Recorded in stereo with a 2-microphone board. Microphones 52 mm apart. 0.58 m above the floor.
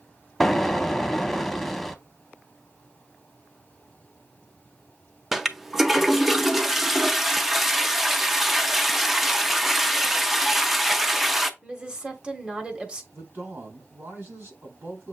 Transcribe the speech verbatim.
Missus Sefton nodded abs- The dog rises above the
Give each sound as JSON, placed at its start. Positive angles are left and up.
{"t": 0.4, "sound": "an explosion", "side_deg": 5, "distance_m": 0.6}
{"t": 5.3, "sound": "a toilet flushing", "side_deg": -5, "distance_m": 0.5}
{"t": 11.6, "sound": "a woman speaking", "side_deg": -20, "distance_m": 1.3}
{"t": 13.1, "sound": "a man speaking", "side_deg": -50, "distance_m": 4.0}